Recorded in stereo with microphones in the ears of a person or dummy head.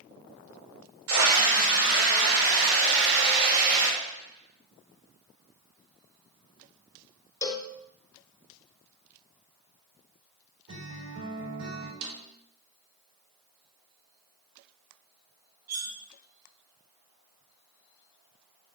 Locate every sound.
1.1 s a scream: 70° right (ahead or behind), 4 m; by 3.9 s 45° right (ahead or behind), 1.7 m
7.4 s a cowbell: 15° left (ahead or behind), 0.6 m
10.7 s a guitar: 70° right (ahead or behind), 3.5 m
12.0 s a snare drum: 65° right (ahead or behind), 1.7 m
15.7 s cutlery clinking: 70° right (ahead or behind), 3.5 m